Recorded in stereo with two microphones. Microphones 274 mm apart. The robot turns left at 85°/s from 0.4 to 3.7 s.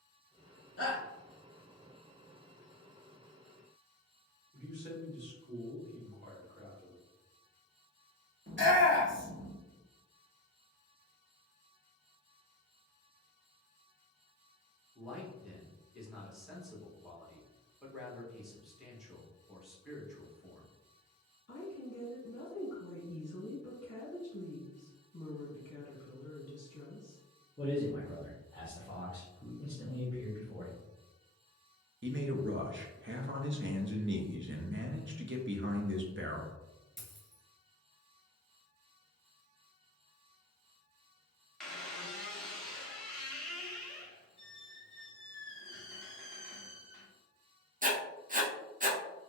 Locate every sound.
0.8 s a shout: 50° left (ahead or behind), 0.9 m
4.5 s a man speaking: 35° right (ahead or behind), 1.8 m
8.5 s a shout: 40° right (ahead or behind), 1.7 m
14.9 s a man speaking: centre (ahead or behind), 1.0 m
21.5 s a woman speaking: 45° left (ahead or behind), 0.9 m
27.6 s a man speaking: 15° left (ahead or behind), 0.9 m
32.0 s a man speaking: 40° right (ahead or behind), 0.6 m
37.0 s a dropped coin: centre (ahead or behind), 1.1 m
41.6 s a squeak: centre (ahead or behind), 0.9 m
47.8 s writing: 30° right (ahead or behind), 0.6 m